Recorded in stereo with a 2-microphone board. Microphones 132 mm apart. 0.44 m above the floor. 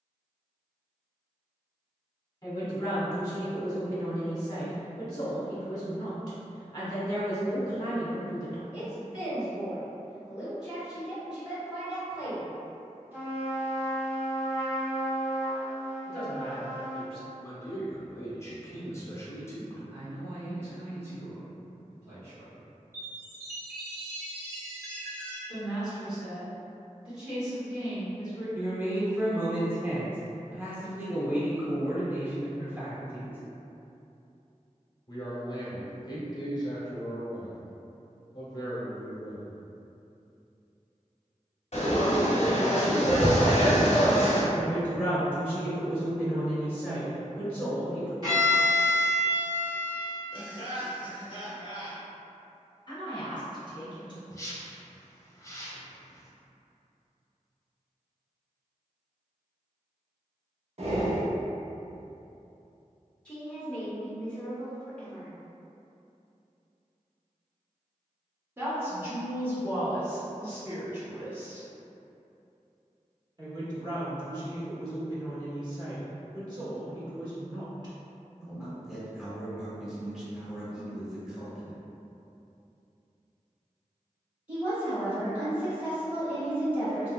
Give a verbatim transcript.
I went around to see if it was open on any side, but saw it was not, and that there was no climbing up to the top. It's Finn's boy. The little chap she hit when she let him find that plate. It doesn't matter what it appears. My dear young lady, she came especially tuned. I know I am as kind as you are, replied Charlotte. The master said, "The chase of game is re-" He remained for a moment tense, passively awaiting coordination of her faculties. We are landing eight days after our arrival. A very good weather. I went around to see if it was open on any side, but saw it. Am I asked to take you to... She has made me miserable forever. That's Jules Wallace, the spiritualist. I went around to see if it was open on any side, but saw it was not. Will not the dead power of darkness in which the power of evil is exalted? He was, however, unsuccessful in his endeavors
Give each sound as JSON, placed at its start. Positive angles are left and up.
{"t": 2.4, "sound": "a woman speaking", "side_deg": 30, "distance_m": 1.2}
{"t": 8.7, "sound": "a woman speaking", "side_deg": -5, "distance_m": 1.4}
{"t": 13.1, "sound": "a trumpet", "side_deg": -15, "distance_m": 0.6}
{"t": 16.1, "sound": "a man speaking", "side_deg": -50, "distance_m": 1.7}
{"t": 17.4, "sound": "a man speaking", "side_deg": 20, "distance_m": 0.7}
{"t": 19.9, "sound": "a man speaking", "side_deg": -20, "distance_m": 1.3}
{"t": 22.9, "sound": "a chime", "side_deg": -20, "distance_m": 1.1}
{"t": 25.5, "sound": "a woman speaking", "side_deg": -10, "distance_m": 1.4}
{"t": 28.6, "sound": "a man speaking", "side_deg": -15, "distance_m": 0.8}
{"t": 35.1, "sound": "a man speaking", "side_deg": 30, "distance_m": 0.8}
{"t": 41.7, "sound": "frying", "side_deg": 55, "distance_m": 0.8}
{"t": 44.5, "sound": "a woman speaking", "side_deg": -5, "distance_m": 0.9}
{"t": 48.2, "sound": "a violin", "side_deg": -35, "distance_m": 1.8}
{"t": 50.3, "sound": "laughter", "side_deg": 35, "distance_m": 1.0}
{"t": 52.9, "sound": "a woman speaking", "side_deg": 35, "distance_m": 0.9}
{"t": 54.3, "sound": "a whoosh", "side_deg": 25, "distance_m": 0.5}
{"t": 60.8, "sound": "breathing", "side_deg": -55, "distance_m": 0.7}
{"t": 63.2, "sound": "a woman speaking", "side_deg": 10, "distance_m": 0.8}
{"t": 68.6, "sound": "a woman speaking", "side_deg": -15, "distance_m": 1.0}
{"t": 73.4, "sound": "a woman speaking", "side_deg": -35, "distance_m": 0.9}
{"t": 78.4, "sound": "a man speaking", "side_deg": -5, "distance_m": 0.9}
{"t": 84.5, "sound": "a woman speaking", "side_deg": -10, "distance_m": 1.5}